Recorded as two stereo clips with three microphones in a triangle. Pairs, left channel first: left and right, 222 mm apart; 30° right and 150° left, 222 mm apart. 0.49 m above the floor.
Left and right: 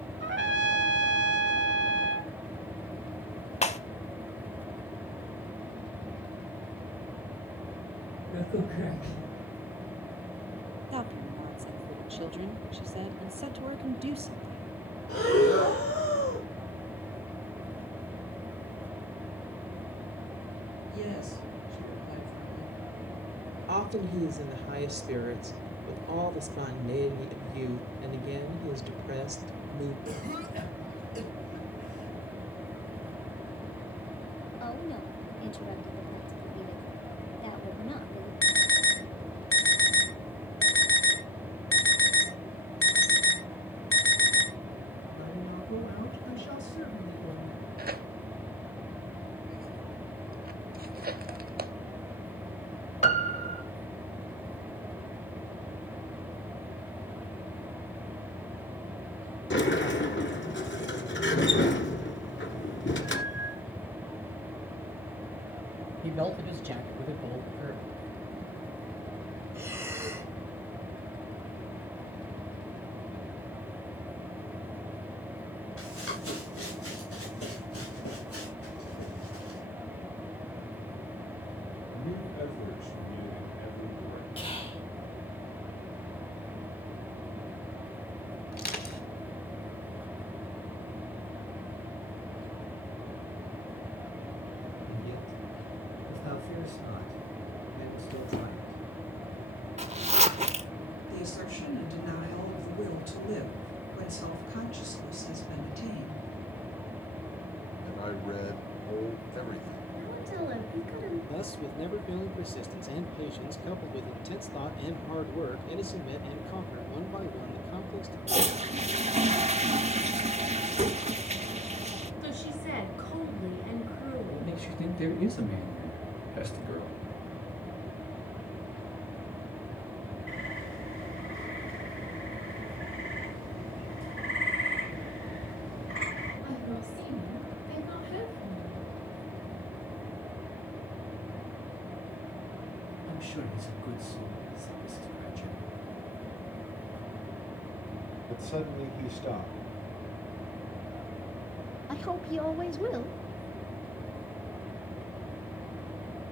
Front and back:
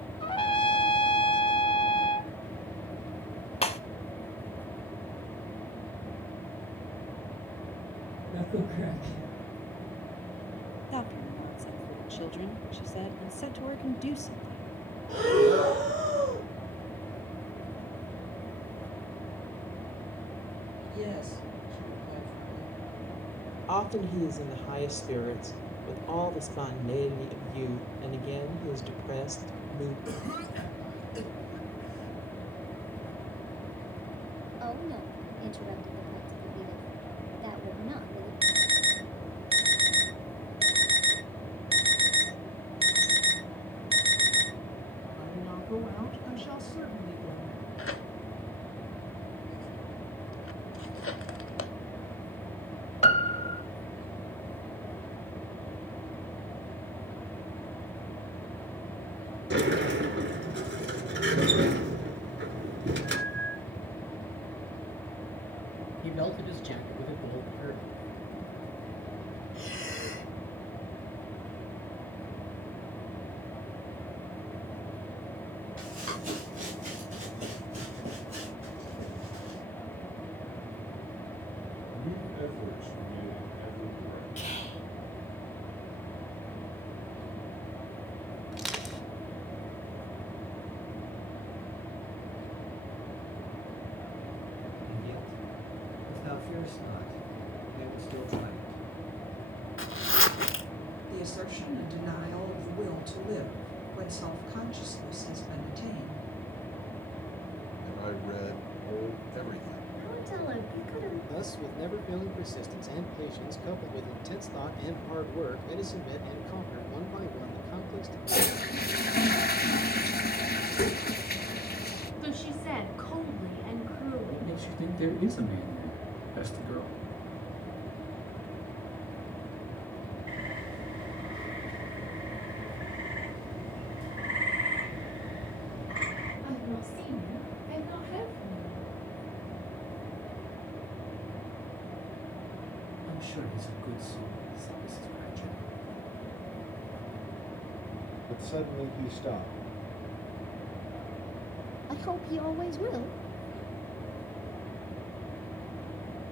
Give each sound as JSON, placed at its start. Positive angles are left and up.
{"t": 0.2, "sound": "a trumpet", "azimuth_deg": -95, "distance_m": 0.6}
{"t": 3.6, "sound": "breaking glass", "azimuth_deg": 30, "distance_m": 0.8}
{"t": 8.3, "sound": "a crack", "azimuth_deg": 95, "distance_m": 5.5}
{"t": 10.9, "sound": "a woman speaking", "azimuth_deg": -55, "distance_m": 0.8}
{"t": 15.1, "sound": "breathing", "azimuth_deg": 95, "distance_m": 6.5}
{"t": 20.9, "sound": "a woman speaking", "azimuth_deg": 80, "distance_m": 9.0}
{"t": 23.7, "sound": "a woman speaking", "azimuth_deg": -80, "distance_m": 1.5}
{"t": 30.1, "sound": "a cough", "azimuth_deg": -40, "distance_m": 3.5}
{"t": 34.6, "sound": "a woman speaking", "azimuth_deg": 110, "distance_m": 0.9}
{"t": 38.4, "sound": "an alarm", "azimuth_deg": 90, "distance_m": 2.5}
{"t": 45.1, "sound": "a woman speaking", "azimuth_deg": 60, "distance_m": 3.0}
{"t": 47.8, "sound": "tearing paper", "azimuth_deg": -40, "distance_m": 0.5}
{"t": 53.0, "sound": "a piano", "azimuth_deg": 30, "distance_m": 0.9}
{"t": 59.5, "sound": "a sliding door", "azimuth_deg": 120, "distance_m": 1.2}
{"t": 66.0, "sound": "a man speaking", "azimuth_deg": -10, "distance_m": 2.5}
{"t": 69.5, "sound": "breathing", "azimuth_deg": -10, "distance_m": 1.4}
{"t": 75.8, "sound": "running footsteps", "azimuth_deg": 100, "distance_m": 10.0}
{"t": 81.9, "sound": "a man speaking", "azimuth_deg": 90, "distance_m": 5.5}
{"t": 84.4, "sound": "whispering", "azimuth_deg": 25, "distance_m": 3.5}
{"t": 88.5, "sound": "crushing", "azimuth_deg": 60, "distance_m": 2.0}
{"t": 94.9, "sound": "a man speaking", "azimuth_deg": 105, "distance_m": 6.0}
{"t": 98.1, "sound": "a crack", "azimuth_deg": 85, "distance_m": 6.0}
{"t": 99.8, "sound": "a zipper", "azimuth_deg": -30, "distance_m": 0.9}
{"t": 101.1, "sound": "a woman speaking", "azimuth_deg": 80, "distance_m": 6.5}
{"t": 107.8, "sound": "a man speaking", "azimuth_deg": 30, "distance_m": 1.5}
{"t": 109.9, "sound": "a woman speaking", "azimuth_deg": -40, "distance_m": 3.5}
{"t": 111.3, "sound": "a man speaking", "azimuth_deg": 35, "distance_m": 1.2}
{"t": 118.3, "sound": "a toilet flushing", "azimuth_deg": -40, "distance_m": 0.6}
{"t": 122.2, "sound": "a woman speaking", "azimuth_deg": 55, "distance_m": 3.5}
{"t": 124.3, "sound": "a man speaking", "azimuth_deg": 45, "distance_m": 5.0}
{"t": 130.3, "sound": "a bird", "azimuth_deg": 80, "distance_m": 7.0}
{"t": 136.4, "sound": "a woman speaking", "azimuth_deg": 95, "distance_m": 10.0}
{"t": 143.1, "sound": "a man speaking", "azimuth_deg": 80, "distance_m": 5.0}
{"t": 148.3, "sound": "a man speaking", "azimuth_deg": 35, "distance_m": 3.5}
{"t": 151.9, "sound": "a woman speaking", "azimuth_deg": 10, "distance_m": 1.0}